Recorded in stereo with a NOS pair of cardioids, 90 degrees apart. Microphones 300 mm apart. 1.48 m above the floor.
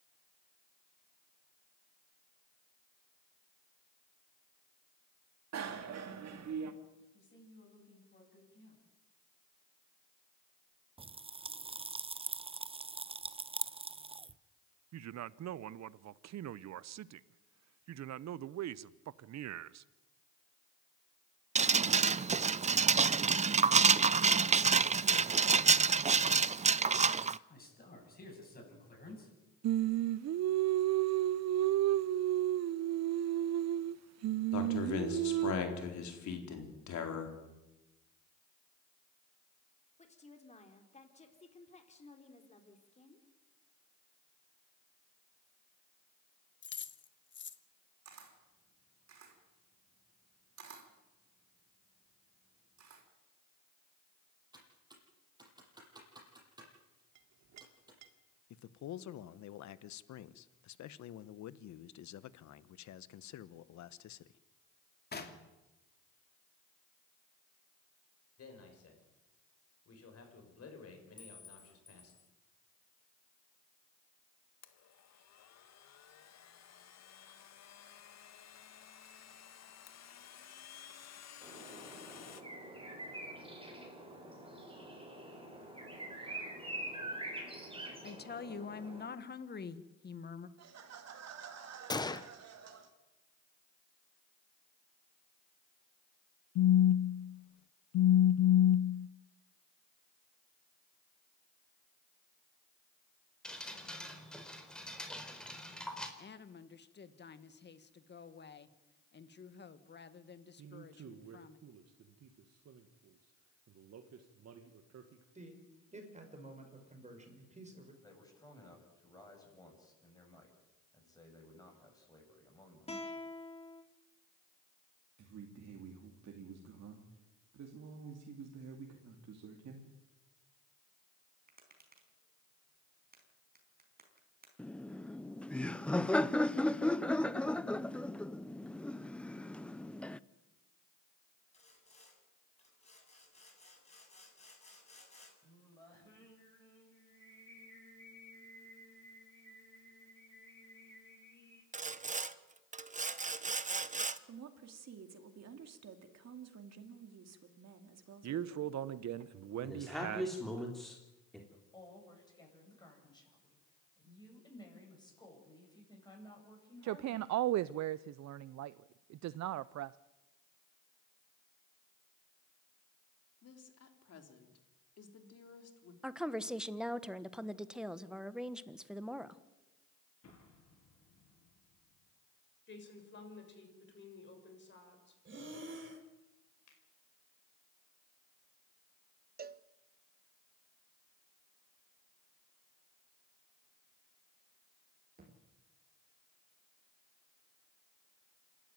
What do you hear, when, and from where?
5.5 s a bicycle bell: 65° right, 2 m
7.1 s a woman speaking: 35° left, 10 m
11.0 s a pop: 20° right, 0.7 m
14.9 s a man speaking: 65° right, 0.8 m
21.6 s dripping: 25° right, 0.6 m
27.5 s a man speaking: 30° left, 9.5 m
29.6 s singing: 65° right, 0.6 m
34.5 s a man speaking: 70° left, 4.5 m
40.0 s a woman speaking: 20° left, 4 m
46.6 s keys jangling: 40° left, 1.4 m
48.0 s a camera shutter: 60° right, 5.5 m
54.5 s typing on a keyboard: 15° right, 8.5 m
57.1 s a clink: 65° right, 2 m
58.5 s a man speaking: 70° left, 1.1 m
65.1 s knocking: 35° left, 2.5 m
68.4 s a man speaking: 55° left, 6.5 m
71.2 s a clink: 15° left, 5 m
74.6 s a blender: 60° left, 1.8 m
81.4 s a bird: 20° right, 7 m
88.0 s a woman speaking: 35° left, 1.5 m
90.6 s laughter: 60° right, 2.5 m
91.9 s a gunshot: 15° left, 0.9 m
96.5 s a phone buzzing: 70° left, 0.6 m
103.4 s dripping: 5° left, 4 m
106.2 s a woman speaking: 35° left, 1.8 m
110.6 s a man speaking: 55° right, 1.8 m
115.3 s a man speaking: 25° right, 6 m
118.0 s a man speaking: 10° left, 8.5 m
122.9 s a guitar: 20° left, 3.5 m
125.2 s a man speaking: 60° right, 3 m
131.5 s tapping: 30° right, 4.5 m
134.6 s laughter: 5° left, 0.8 m
141.5 s sawing: 20° left, 7.5 m
145.4 s singing: 10° left, 9 m
151.7 s sawing: 25° right, 1.1 m
154.3 s a woman speaking: 60° right, 3 m
158.2 s a man speaking: 65° right, 1.2 m
159.6 s a man speaking: straight ahead, 3.5 m
161.5 s a woman speaking: 15° left, 9 m
166.8 s a woman speaking: 65° right, 0.6 m
173.4 s a woman speaking: 55° left, 3.5 m
176.0 s a woman speaking: 5° right, 1.4 m
180.2 s an explosion: 55° left, 7.5 m
182.7 s a woman speaking: 40° left, 7 m
185.2 s breathing: 40° right, 3.5 m
186.7 s a finger snap: 70° left, 6 m
189.4 s a cowbell: 30° right, 0.8 m
195.2 s a thud: 30° right, 5.5 m